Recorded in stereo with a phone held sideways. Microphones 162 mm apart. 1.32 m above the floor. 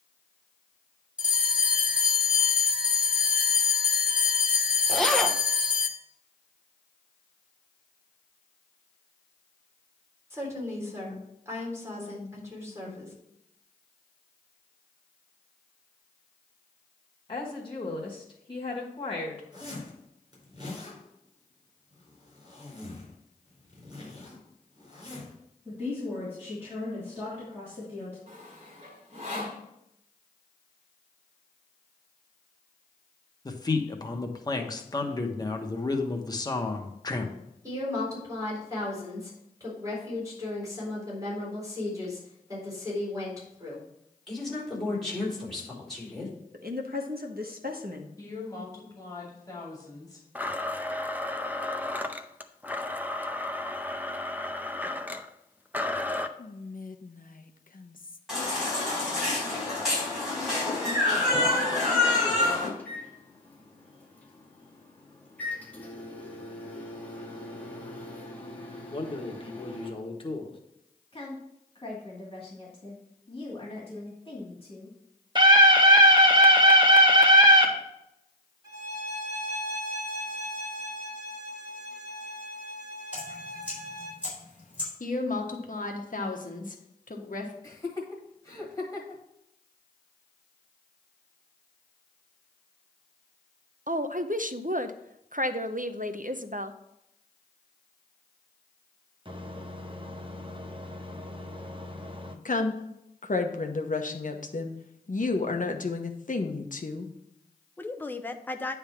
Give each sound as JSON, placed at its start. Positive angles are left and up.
{"t": 1.2, "sound": "a bell", "side_deg": -10, "distance_m": 1.1}
{"t": 4.9, "sound": "a zipper", "side_deg": 0, "distance_m": 0.6}
{"t": 10.3, "sound": "a woman speaking", "side_deg": -15, "distance_m": 3.0}
{"t": 17.3, "sound": "a woman speaking", "side_deg": 35, "distance_m": 1.4}
{"t": 19.5, "sound": "a zipper", "side_deg": -30, "distance_m": 4.5}
{"t": 25.6, "sound": "a woman speaking", "side_deg": -15, "distance_m": 3.5}
{"t": 28.3, "sound": "sawing", "side_deg": -45, "distance_m": 2.0}
{"t": 33.5, "sound": "a man speaking", "side_deg": 25, "distance_m": 1.1}
{"t": 37.6, "sound": "a woman speaking", "side_deg": -20, "distance_m": 4.0}
{"t": 44.3, "sound": "a woman speaking", "side_deg": 5, "distance_m": 4.0}
{"t": 46.5, "sound": "a woman speaking", "side_deg": -75, "distance_m": 1.3}
{"t": 48.2, "sound": "a woman speaking", "side_deg": 25, "distance_m": 2.5}
{"t": 50.4, "sound": "a blender", "side_deg": -10, "distance_m": 0.5}
{"t": 56.4, "sound": "whispering", "side_deg": 65, "distance_m": 0.9}
{"t": 58.3, "sound": "a baby crying", "side_deg": -5, "distance_m": 4.5}
{"t": 62.8, "sound": "a microwave", "side_deg": 10, "distance_m": 2.0}
{"t": 68.9, "sound": "a man speaking", "side_deg": 35, "distance_m": 1.3}
{"t": 71.1, "sound": "a woman speaking", "side_deg": 30, "distance_m": 2.5}
{"t": 75.3, "sound": "a scream", "side_deg": -30, "distance_m": 1.6}
{"t": 78.6, "sound": "a violin", "side_deg": -25, "distance_m": 2.0}
{"t": 83.1, "sound": "dripping", "side_deg": -10, "distance_m": 4.0}
{"t": 85.0, "sound": "a woman speaking", "side_deg": 60, "distance_m": 1.4}
{"t": 87.6, "sound": "laughter", "side_deg": 20, "distance_m": 1.4}
{"t": 93.9, "sound": "a woman speaking", "side_deg": -60, "distance_m": 0.6}
{"t": 99.2, "sound": "a microwave", "side_deg": -35, "distance_m": 0.8}
{"t": 102.5, "sound": "a woman speaking", "side_deg": 60, "distance_m": 1.0}
{"t": 107.8, "sound": "a woman speaking", "side_deg": 15, "distance_m": 0.7}